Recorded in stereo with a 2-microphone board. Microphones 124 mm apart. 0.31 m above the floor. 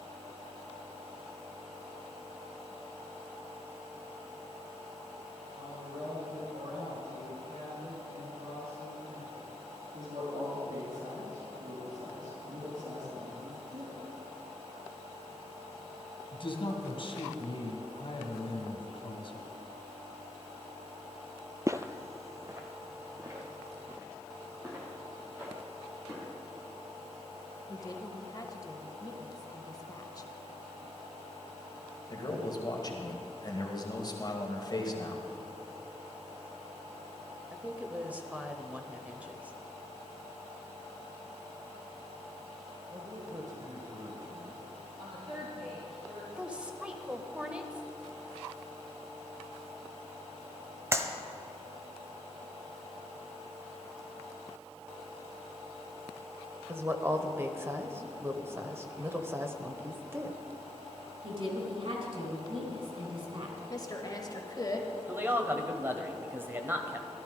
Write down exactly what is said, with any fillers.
It does not conceit me, I am the name of the Father. He did what he had to do with meekness and dispatch. The girl was watching me, and there was no smile on her face now. I think it was five and one half inches. On the third page. Those spiteful hornets. This is what all the big size, little size, middle size monkeys did. He did what he had to do with neatness and dispatch. Mister Astor could. Well, they all got a good leathering because they had not kept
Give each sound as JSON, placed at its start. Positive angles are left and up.
{"t": 5.5, "sound": "a man speaking", "side_deg": -60, "distance_m": 4.0}
{"t": 9.9, "sound": "a woman speaking", "side_deg": -70, "distance_m": 4.5}
{"t": 16.3, "sound": "a man speaking", "side_deg": 50, "distance_m": 1.9}
{"t": 21.7, "sound": "footsteps", "side_deg": -25, "distance_m": 0.5}
{"t": 27.7, "sound": "a woman speaking", "side_deg": 35, "distance_m": 1.1}
{"t": 32.1, "sound": "a man speaking", "side_deg": 35, "distance_m": 1.7}
{"t": 37.5, "sound": "a woman speaking", "side_deg": -10, "distance_m": 0.9}
{"t": 42.9, "sound": "a man speaking", "side_deg": -30, "distance_m": 1.7}
{"t": 45.0, "sound": "a woman speaking", "side_deg": -45, "distance_m": 2.5}
{"t": 46.4, "sound": "a woman speaking", "side_deg": -10, "distance_m": 1.0}
{"t": 50.9, "sound": "a clap", "side_deg": -25, "distance_m": 1.0}
{"t": 56.7, "sound": "a woman speaking", "side_deg": -20, "distance_m": 0.9}
{"t": 61.2, "sound": "a woman speaking", "side_deg": -50, "distance_m": 3.5}
{"t": 63.7, "sound": "a woman speaking", "side_deg": 35, "distance_m": 1.5}
{"t": 65.1, "sound": "a man speaking", "side_deg": -20, "distance_m": 1.2}